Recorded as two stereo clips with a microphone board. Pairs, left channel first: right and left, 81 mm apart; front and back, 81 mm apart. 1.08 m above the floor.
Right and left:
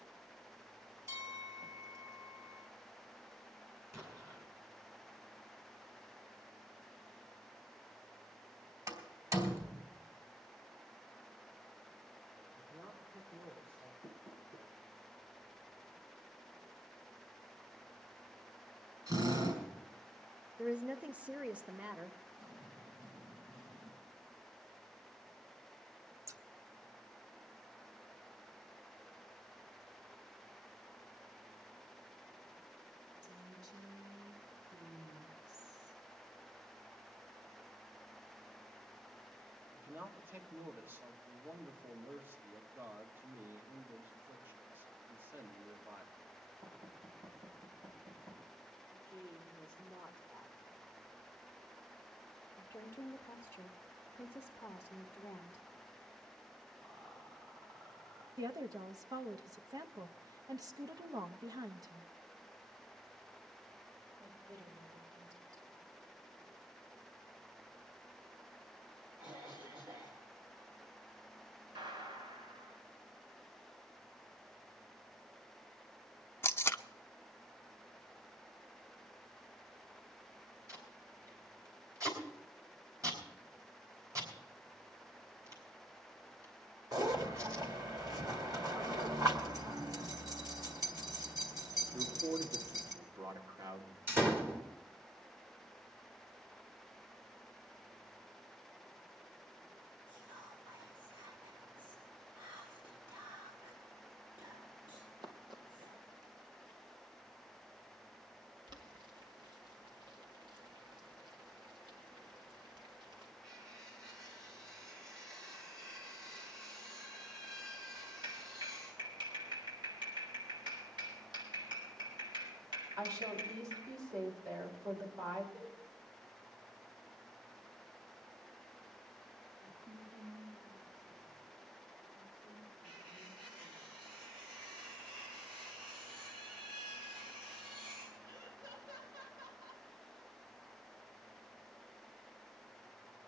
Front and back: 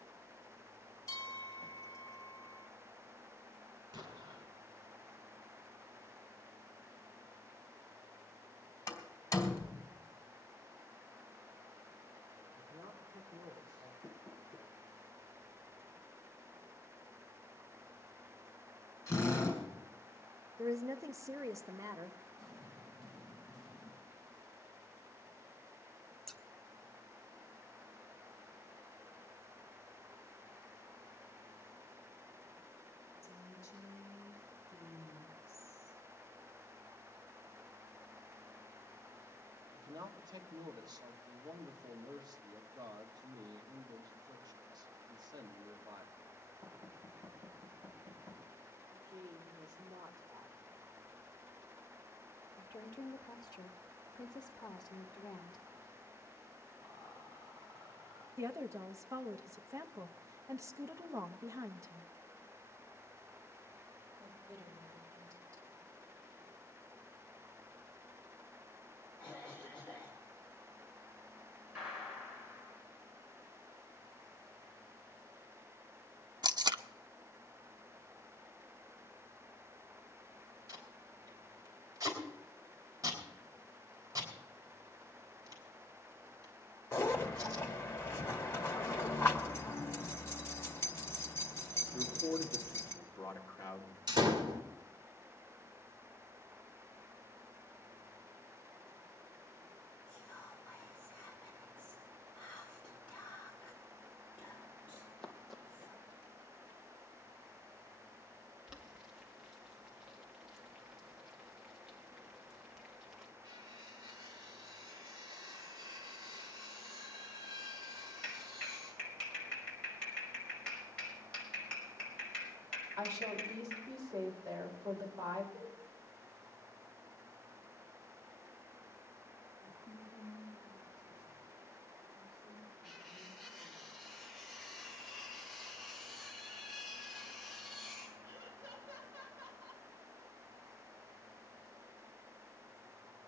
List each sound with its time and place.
1.1 s a bell: 45° left, 2 m
3.9 s an explosion: 140° left, 5.5 m
8.9 s a door slam: 45° left, 3 m
12.6 s a man speaking: 140° left, 3 m
14.0 s knocking: 55° left, 6 m
19.1 s a drill: 55° left, 5.5 m
20.6 s a woman speaking: 155° left, 0.7 m
22.4 s an explosion: 90° left, 8 m
26.3 s scissors: 85° left, 0.6 m
33.2 s a woman speaking: 60° left, 7.5 m
39.7 s a man speaking: 150° left, 1.3 m
46.6 s knocking: 115° left, 3.5 m
48.9 s a woman speaking: 135° left, 3 m
52.6 s a woman speaking: 40° right, 0.9 m
56.8 s a rattle: 140° left, 9.5 m
58.4 s a woman speaking: 130° left, 0.8 m
64.2 s a woman speaking: 130° left, 3 m
69.2 s a cough: 70° left, 3 m
71.8 s a gunshot: 100° left, 3.5 m
76.4 s tape being pulled: 150° right, 0.6 m
80.7 s tape being pulled: 135° left, 3.5 m
86.9 s a zipper: 55° left, 1.9 m
91.9 s a man speaking: 50° left, 1.7 m
94.1 s a door slam: 150° left, 2.5 m
100.1 s whispering: 70° left, 3.5 m
104.9 s running footsteps: 70° left, 2 m; by 106.8 s 120° left, 3.5 m
108.7 s boiling: 100° left, 1.8 m
113.4 s cutlery clinking: 135° left, 7.5 m
118.2 s a clap: 80° left, 6 m
123.0 s a woman speaking: 130° left, 4.5 m
125.5 s a cowbell: 140° left, 8 m
129.6 s a woman speaking: 45° left, 1.7 m
132.8 s cutlery clinking: 100° left, 8 m
138.2 s laughter: 120° left, 3.5 m